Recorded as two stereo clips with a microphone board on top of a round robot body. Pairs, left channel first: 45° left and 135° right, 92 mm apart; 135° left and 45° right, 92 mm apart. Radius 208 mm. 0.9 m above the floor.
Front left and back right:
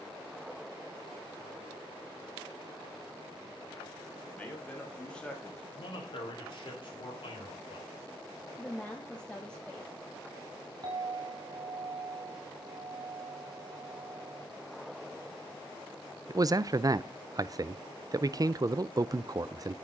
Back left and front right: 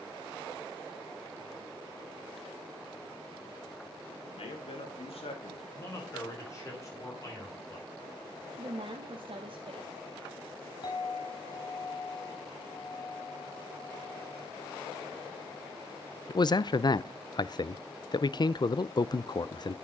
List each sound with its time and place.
4.3 s a man speaking: 120° left, 2.5 m; by 5.7 s 125° left, 1.8 m
5.8 s a man speaking: 80° left, 4 m
8.6 s a woman speaking: 35° right, 1.7 m
10.8 s a clink: straight behind, 1.5 m
16.3 s a man speaking: 175° left, 0.5 m